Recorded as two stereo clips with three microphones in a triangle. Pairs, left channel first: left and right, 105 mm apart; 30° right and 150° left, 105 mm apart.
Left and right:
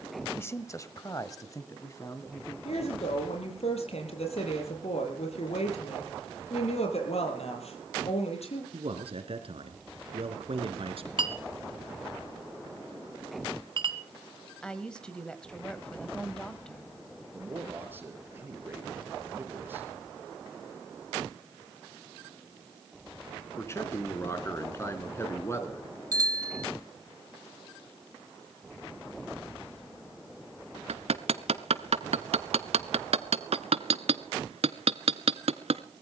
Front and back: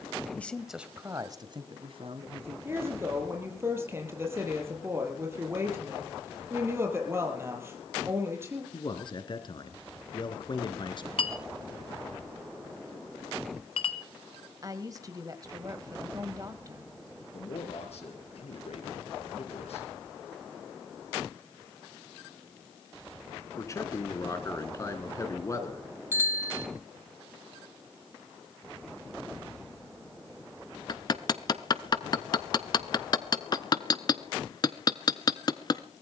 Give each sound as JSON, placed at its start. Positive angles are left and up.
{"t": 0.3, "sound": "a man speaking", "azimuth_deg": 35, "distance_m": 1.6}
{"t": 2.6, "sound": "a woman speaking", "azimuth_deg": 85, "distance_m": 7.0}
{"t": 8.7, "sound": "a man speaking", "azimuth_deg": -70, "distance_m": 3.0}
{"t": 11.2, "sound": "a clink", "azimuth_deg": -55, "distance_m": 1.3}
{"t": 14.6, "sound": "a woman speaking", "azimuth_deg": 165, "distance_m": 1.7}
{"t": 17.3, "sound": "a man speaking", "azimuth_deg": -20, "distance_m": 6.0}
{"t": 23.6, "sound": "a man speaking", "azimuth_deg": 25, "distance_m": 3.5}
{"t": 26.1, "sound": "a bicycle bell", "azimuth_deg": -145, "distance_m": 3.0}
{"t": 30.9, "sound": "hammering", "azimuth_deg": -80, "distance_m": 0.8}